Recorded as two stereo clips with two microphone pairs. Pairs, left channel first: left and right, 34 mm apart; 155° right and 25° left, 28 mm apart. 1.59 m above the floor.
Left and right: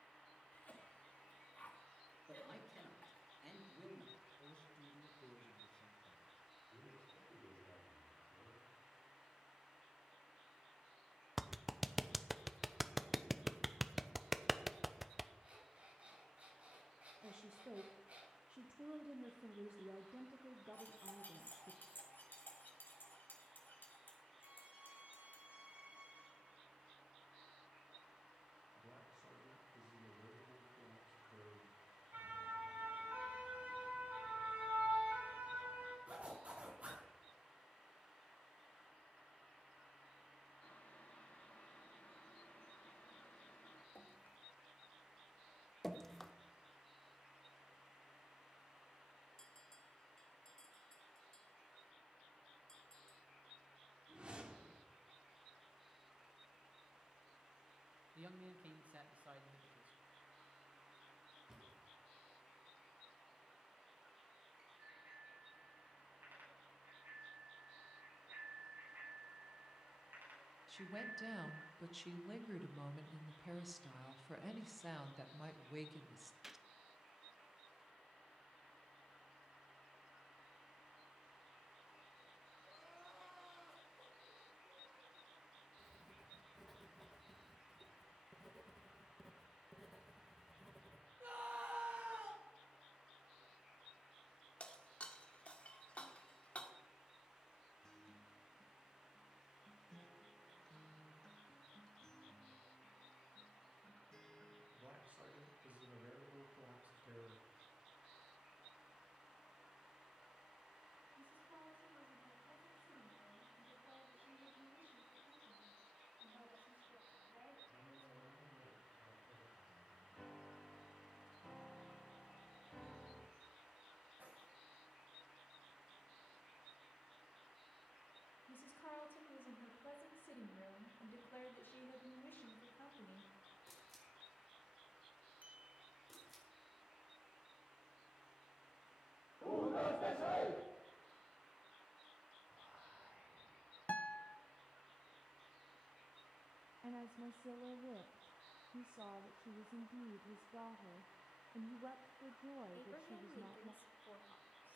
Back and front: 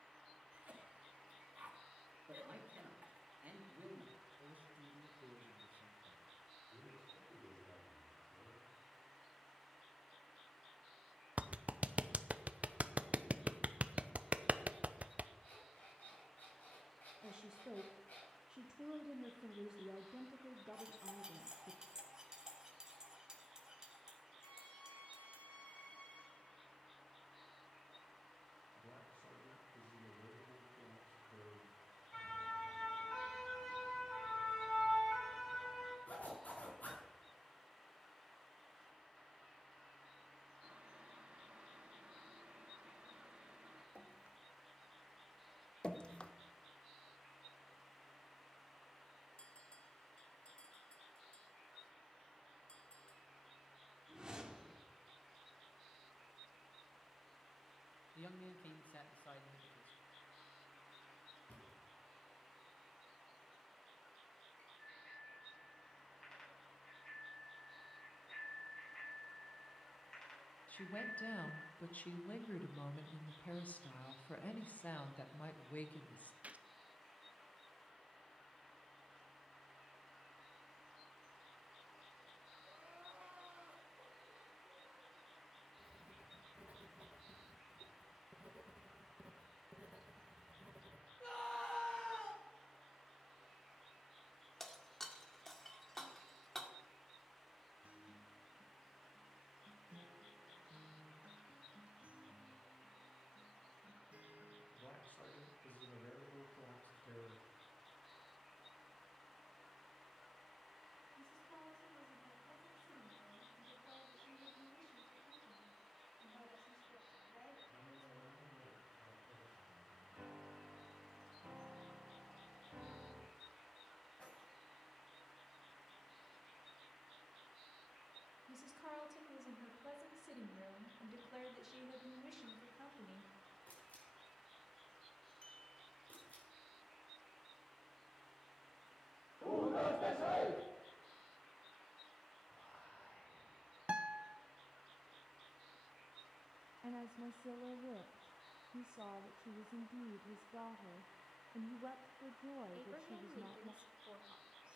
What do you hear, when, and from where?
0.5 s a cough: 50° left, 3.5 m
2.3 s a man speaking: 5° left, 2.5 m
4.4 s a man speaking: 35° left, 1.5 m
6.7 s a man speaking: 125° left, 5.5 m
11.4 s a clap: straight ahead, 0.6 m
15.4 s an alarm clock: 130° right, 6.5 m
17.2 s a woman speaking: 40° right, 0.9 m
20.7 s cutlery clinking: 90° left, 3 m
24.4 s a violin: 135° right, 8.5 m
28.8 s a man speaking: 160° right, 2.5 m
32.1 s a siren: 85° right, 9 m; by 36.0 s 65° right, 6.5 m
36.1 s a zipper: 135° right, 4.5 m
40.6 s boiling: 60° left, 1.2 m
44.0 s dripping: 60° left, 1.2 m
45.8 s dripping: 170° left, 0.9 m
49.4 s a bell: 160° left, 1.0 m
54.1 s a whoosh: 35° right, 1.9 m
58.1 s a man speaking: 130° right, 1.4 m
61.5 s a drawer: 155° right, 4 m
64.8 s a bicycle bell: 90° right, 9 m
70.7 s a woman speaking: 175° right, 1.2 m
76.4 s a gunshot: 5° right, 0.7 m
82.6 s crying: straight ahead, 2.5 m
85.8 s writing: 5° left, 1.3 m
91.2 s a scream: 100° right, 2.5 m
94.6 s breaking glass: 130° left, 1.7 m
97.8 s a guitar: 25° left, 1.2 m
104.7 s a man speaking: 130° right, 2.5 m
111.2 s a woman speaking: 95° right, 9 m
117.7 s a man speaking: 65° right, 6.5 m
120.1 s a piano: 15° left, 1.5 m
124.2 s keys jangling: 105° right, 9 m
128.5 s a woman speaking: 105° left, 2 m
133.7 s a camera shutter: straight behind, 4.5 m
135.4 s a clink: 115° right, 1.2 m
139.4 s a shout: 145° left, 0.9 m
142.5 s whispering: 130° right, 8.5 m
143.9 s a guitar: 65° left, 0.8 m
146.8 s a woman speaking: 35° right, 0.5 m
152.7 s a woman speaking: 75° left, 1.1 m